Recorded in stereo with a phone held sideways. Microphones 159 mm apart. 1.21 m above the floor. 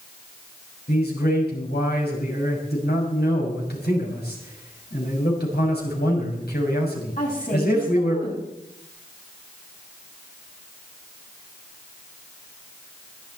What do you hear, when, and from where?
0.9 s a man speaking: 85° left, 6 m
7.2 s a woman speaking: 65° left (ahead or behind), 7 m